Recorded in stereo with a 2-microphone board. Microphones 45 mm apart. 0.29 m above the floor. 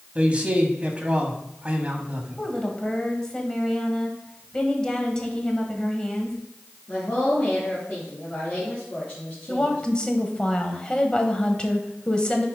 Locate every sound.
0.1 s a man speaking: 25° right (ahead or behind), 1.4 m
2.4 s a woman speaking: 15° left (ahead or behind), 1.7 m
6.9 s a woman speaking: 35° left (ahead or behind), 3 m
9.5 s a woman speaking: 20° left (ahead or behind), 1.3 m